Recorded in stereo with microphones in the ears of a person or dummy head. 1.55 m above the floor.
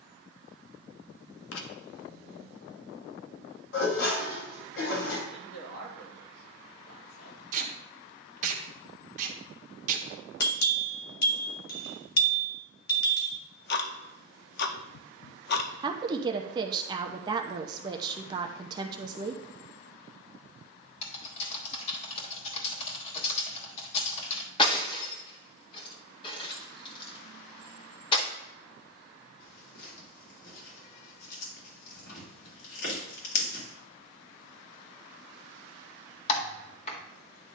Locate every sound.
1.5 s writing: 80° left, 1.0 m
3.7 s dishes clattering: 70° left (ahead or behind), 3 m
5.3 s a man speaking: 65° left (ahead or behind), 4 m
7.5 s tape being pulled: 50° right (ahead or behind), 1.4 m
10.4 s a bell: 60° left (ahead or behind), 1.8 m
13.3 s ticking: 60° left (ahead or behind), 0.6 m
15.8 s a woman speaking: 25° right (ahead or behind), 0.7 m
21.0 s typing on a keyboard: 35° left (ahead or behind), 1.9 m
24.6 s breaking glass: 30° left (ahead or behind), 1.7 m
29.4 s tearing paper: 65° left (ahead or behind), 2.5 m
36.3 s typing on a keyboard: 35° left (ahead or behind), 1.8 m